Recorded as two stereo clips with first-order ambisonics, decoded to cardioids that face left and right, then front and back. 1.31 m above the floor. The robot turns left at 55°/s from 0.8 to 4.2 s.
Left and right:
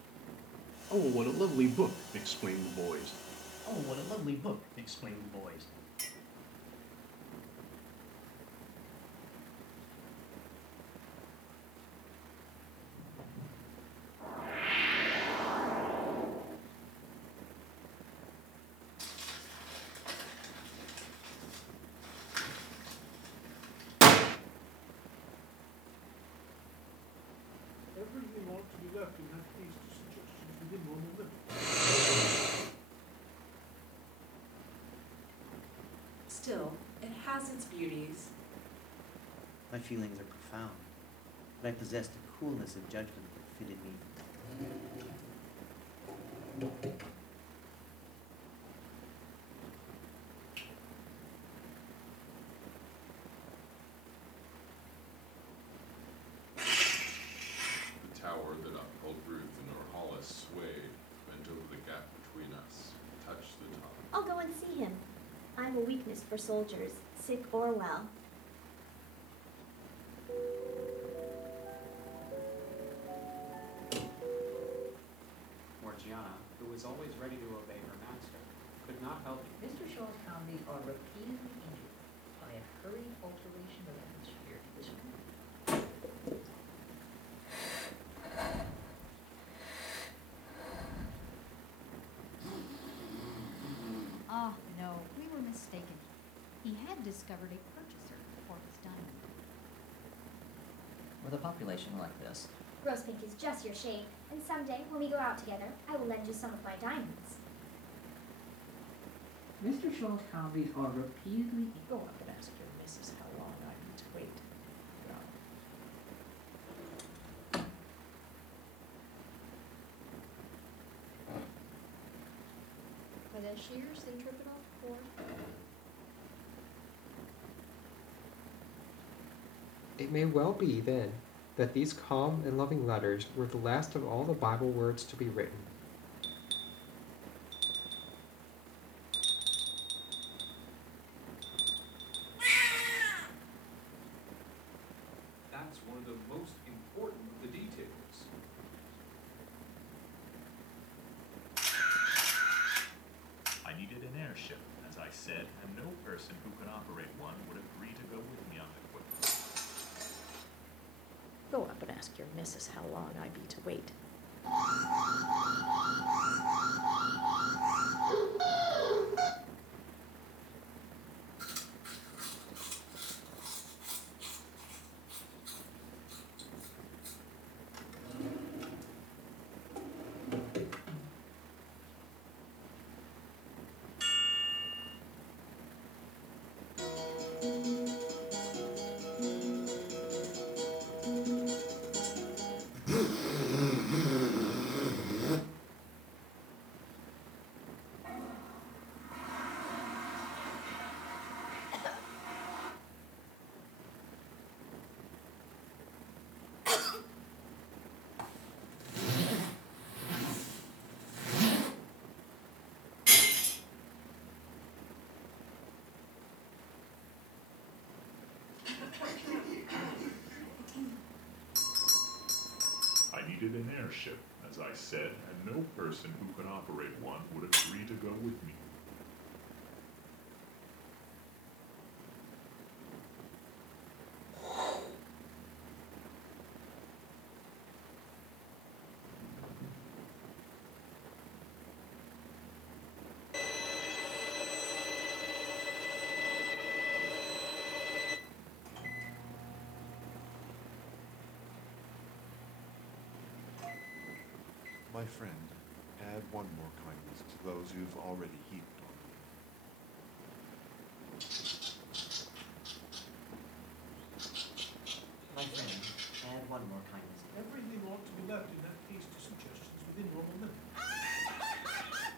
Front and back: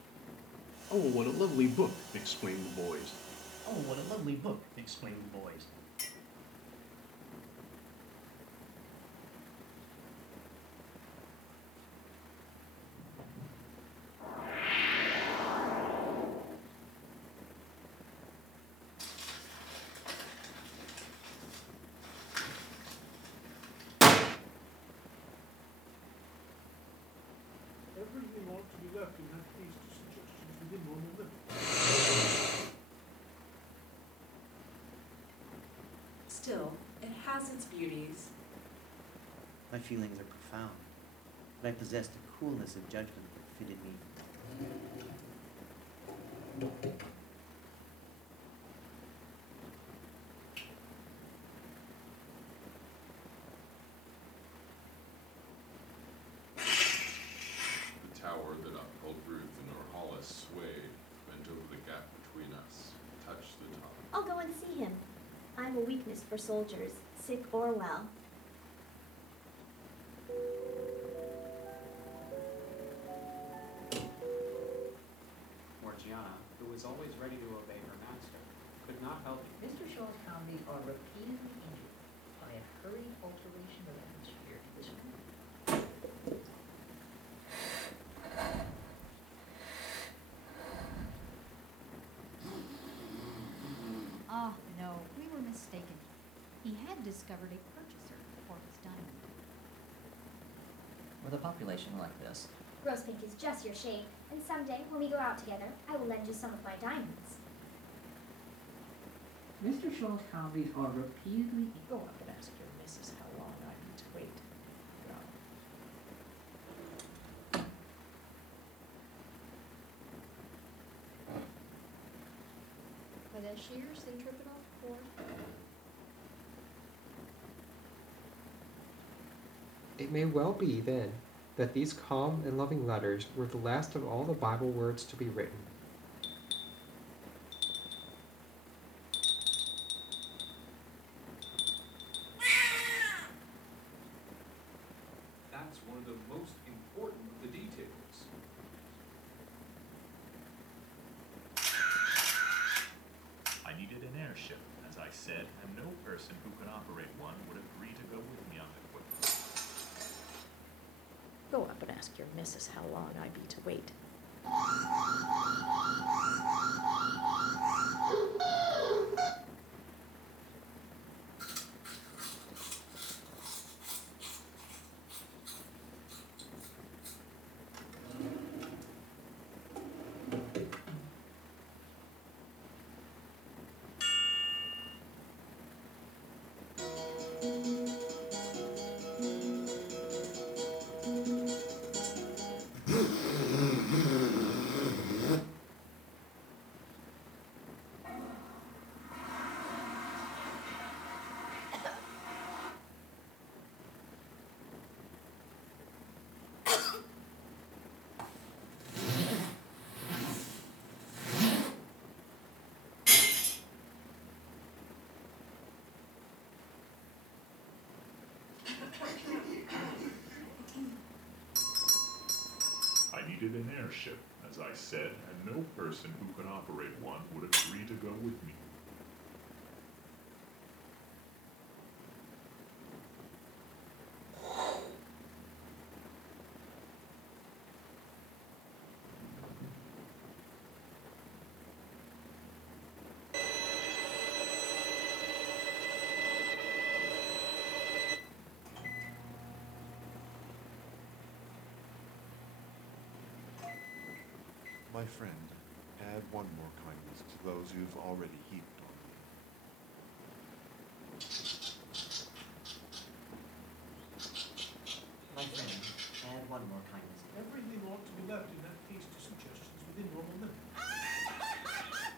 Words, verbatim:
"Oh, what a lovely book," exclaimed the boys. "Oh, what a lovely book," exclaimed the boys. Everything ought to be left in that case to suggestions within normal limits. Still, it has its beauties. My feelings are profound, but I possessed a coolness of judgment that fitted me. Tower that upheld Ruth and Norhala swayed, bent over the gap between us, touched the top. I'll go and see him. I'm a weakness for soldiers, sick or well. Morgiana, who was always ready to obey her master, could not help it. Mister Shaw's comedies are repeatedly injured by a hurried alteration of atmosphere to this room. Ah, no, we were mistaken. He had discovered a purchaser for his diamond. With a population like this, rose pink is just your shade, and someday, when we go out together, I will lend you some of my diamonds. Mister Shaw's comedies are repeatedly... Go up, Master. This is how long I need to wait. Are there shears centripetal or? It may well be, then, that these calm and loving letters were the last of all the Bible words to be written. That's one of the most important of the details. I needed an airship, as I said, and no person who could operate one would agree to go with me on the quip. Go up and ask your missus how long I be to wait. I needed an airship, as I said, and no person who could operate one would agree to go with me. My friend, add one more kindness to those you've already heaped on me. My friend, add one more kindness. Everything ought to be left in that case to suggestions within normal limits.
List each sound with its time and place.
0.9 s a man speaking: 40° left, 1.0 m; by 3.2 s 85° right, 1.0 m
3.6 s a man speaking: 165° right, 1.2 m; by 5.7 s 165° left, 1.2 m
6.0 s a clink: 45° right, 2 m
12.8 s footsteps: 95° right, 4 m
14.2 s a whoosh: 40° right, 1.3 m
19.0 s crumpling: 85° right, 4.5 m
24.0 s a gunshot: 105° right, 0.5 m
27.9 s a man speaking: 70° right, 2.5 m
31.5 s snoring: 50° right, 3 m
36.3 s a woman speaking: 50° right, 2.5 m
39.7 s a man speaking: 170° left, 0.9 m
44.2 s a drawer: 5° right, 2 m
50.6 s a finger snap: 80° right, 4.5 m
56.6 s laughter: 45° right, 1.4 m
58.0 s a man speaking: 125° right, 2 m
64.1 s a woman speaking: 90° right, 1.2 m
70.3 s a piano: 120° right, 0.9 m
73.9 s a drawer: 120° right, 1.2 m
75.8 s a man speaking: 25° right, 2.5 m
79.6 s a man speaking: 25° right, 3 m
85.7 s breathing: 175° left, 0.8 m
92.2 s a zipper: 95° right, 5 m
94.3 s a woman speaking: 115° left, 0.8 m
101.2 s a man speaking: 145° left, 1.3 m
102.8 s a woman speaking: 75° right, 2.5 m
109.6 s a man speaking: 150° right, 2.0 m
111.9 s a woman speaking: 100° right, 1.6 m
116.7 s a sliding door: straight behind, 1.0 m
121.3 s a thud: 135° left, 1.1 m
123.3 s a woman speaking: 115° right, 0.9 m
125.2 s a gunshot: 135° right, 3.5 m
130.0 s a man speaking: 100° left, 0.5 m
136.2 s a bell: 35° right, 0.6 m
142.4 s a baby crying: 120° right, 5.5 m
145.5 s a man speaking: 95° right, 5 m
151.6 s a camera shutter: 135° right, 2.5 m
153.6 s a man speaking: 135° left, 1.2 m
159.1 s keys jangling: 135° right, 1.0 m
161.5 s a woman speaking: 20° left, 0.6 m
164.4 s an alarm: 120° right, 1.6 m
171.4 s chewing: 90° right, 4 m
177.7 s a drawer: 130° right, 1.4 m
180.9 s a snare drum: 95° right, 3.5 m
184.0 s a chime: 30° right, 3 m
186.8 s a guitar: 125° right, 5 m
192.7 s a zipper: 15° right, 2 m
198.0 s a toilet flushing: 70° right, 2.5 m
201.7 s a cough: 110° left, 0.8 m
206.7 s a cough: 25° right, 0.9 m
208.2 s a zipper: 100° right, 1.4 m
213.1 s breaking glass: 95° right, 3 m
218.5 s throat clearing: 100° right, 5 m
221.6 s a bell: 120° right, 4.5 m
223.1 s a man speaking: 120° right, 0.9 m
227.5 s breaking glass: 120° right, 4.5 m
234.3 s a whoosh: 145° right, 1.6 m
239.0 s footsteps: 115° right, 5 m; by 243.2 s 95° right, 6.5 m
243.3 s a violin: 170° left, 0.6 m
248.7 s a microwave: 75° right, 2.5 m
254.9 s a man speaking: 160° right, 0.6 m
261.2 s a bird: 110° right, 5 m
265.3 s a man speaking: 95° right, 2.5 m
267.3 s a man speaking: 115° right, 5 m
270.7 s laughter: 115° right, 3 m